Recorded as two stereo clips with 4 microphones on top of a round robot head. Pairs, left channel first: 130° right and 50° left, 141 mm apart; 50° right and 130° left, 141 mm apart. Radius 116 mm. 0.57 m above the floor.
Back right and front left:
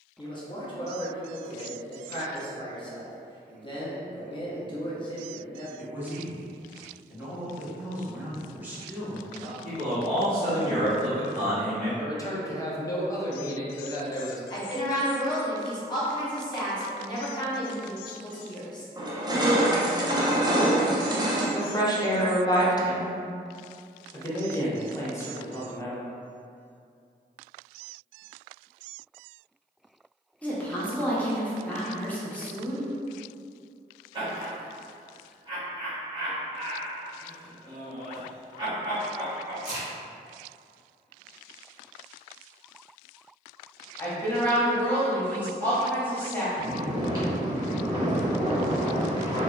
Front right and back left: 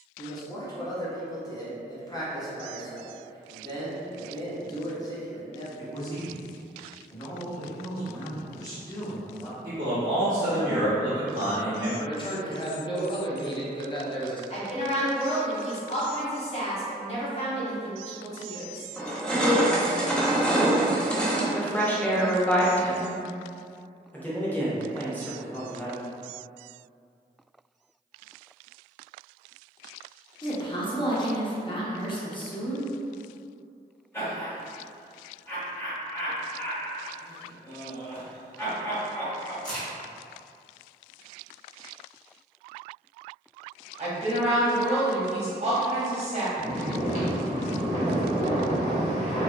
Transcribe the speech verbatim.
You must watch what other people did and practice by yourself. Then admit and do it as if you never. It was easy, and all of the hills around it were still. People of all southern Europe look upon him and return to have no other meaning than that there was. I've been around the world and used all kinds of staffs, and never found anything equal to yours. The fresh air revived him. Again and again, the planes circled above the meadow. Is it possible I can't have forgotten her so soon? I've been around the world and released all kinds of staff.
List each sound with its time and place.
0.2 s a man speaking: 95° right, 1.0 m
5.8 s a man speaking: 15° right, 1.1 m
9.6 s a man speaking: 85° left, 1.4 m
12.0 s a man speaking: 80° right, 0.7 m
14.5 s a woman speaking: 75° right, 1.0 m
19.0 s crushing: 30° left, 0.7 m
21.5 s a woman speaking: 115° right, 0.6 m
24.1 s a man speaking: 105° right, 0.8 m
30.4 s a woman speaking: 60° right, 0.7 m
34.1 s laughter: 15° left, 1.6 m
39.6 s a crack: straight ahead, 1.7 m
44.0 s a woman speaking: 155° left, 1.2 m
46.6 s snoring: 10° right, 1.4 m